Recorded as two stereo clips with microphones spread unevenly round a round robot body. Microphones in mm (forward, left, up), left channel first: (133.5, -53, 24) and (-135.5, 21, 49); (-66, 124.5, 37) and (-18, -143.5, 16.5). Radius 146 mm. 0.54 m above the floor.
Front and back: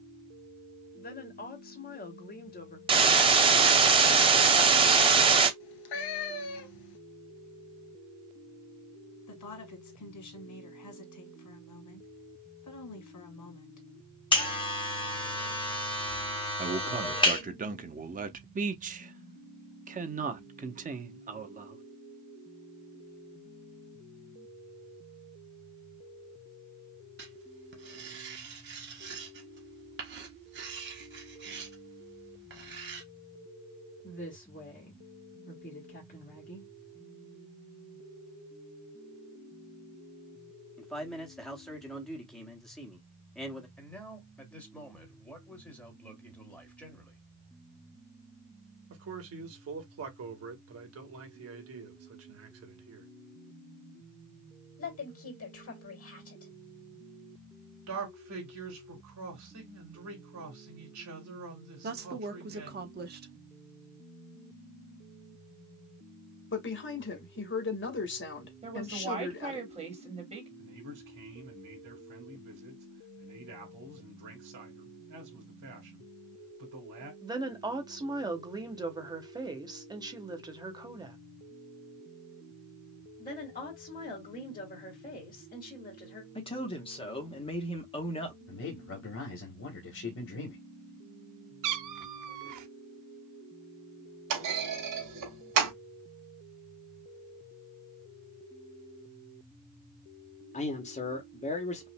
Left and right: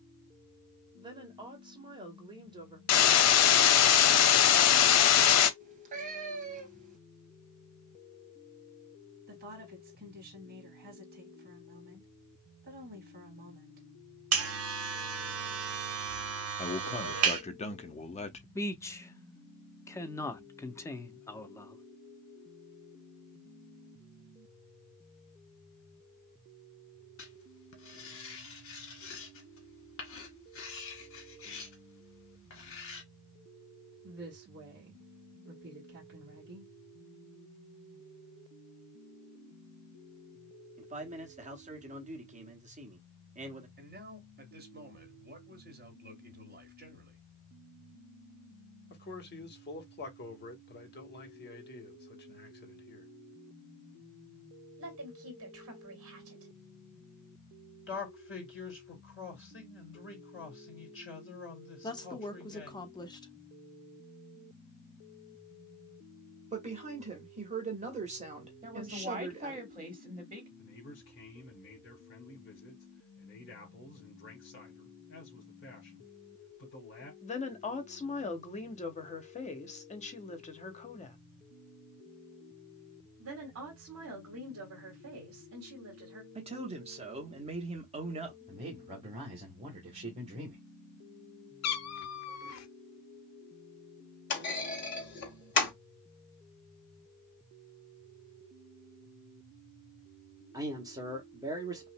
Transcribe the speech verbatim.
Then an odd smile gleamed over her. The thought of its condition made her hesitate for a moment, but only for a moment. I will come if Doctor Duncan will let... Speech cannot contain our love. This way, repeated Captain Raggy. In five minutes, the house surgeon on duty came in to see me, and with... And now, at this moment, what was his outlook into life generally? Of course, he is full of pluck over it, but I don't like the idea of such an accident here. Let them keep their trumpery hatchet. Dark figures were crossing and recrossing each other on this... Thus the work was accomplished. But behind him, he heard another sound. There was a wide fireplace in the big... The neighbors came and made their friendly visits, and ate apples and drank cider, as was the fashion. But the lad... Then an odd smile gleamed over her face, and she lifted her kodak. Then an odd smile gleamed over her face, and she lifted her... I told him so, and made him own up. The maiden rubbed her eyes and wondered if she'd been dreaming. I am, sir, very responsible.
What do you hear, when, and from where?
1.0 s a woman speaking: 25° right, 1.2 m
2.9 s a hiss: 95° left, 0.7 m
5.6 s a cat meowing: 15° right, 1.3 m
9.3 s a woman speaking: 25° right, 2 m
14.3 s a buzzer: 80° right, 1.5 m
16.6 s a man speaking: 140° left, 0.7 m
18.6 s a man speaking: 175° left, 0.7 m
27.2 s writing: 120° left, 1.4 m
34.0 s a woman speaking: 60° right, 1.5 m
40.8 s a man speaking: 95° right, 1.2 m
43.8 s a man speaking: 90° right, 1.6 m
48.9 s a man speaking: 145° left, 1.4 m
54.8 s a woman speaking: 45° right, 2.5 m
57.9 s a man speaking: 140° left, 3 m
61.8 s a woman speaking: 165° left, 0.8 m
66.5 s a woman speaking: 30° right, 1.4 m
68.6 s a woman speaking: 130° right, 1.6 m
70.6 s a man speaking: 140° left, 1.9 m
77.2 s a woman speaking: 100° left, 0.9 m
83.2 s a woman speaking: 65° right, 1.9 m
86.3 s a man speaking: 50° right, 0.8 m
88.5 s a man speaking: 20° right, 1.4 m
91.6 s a cat meowing: 135° left, 0.6 m
94.3 s a clunk: 150° left, 2.5 m
100.5 s a man speaking: 25° right, 0.9 m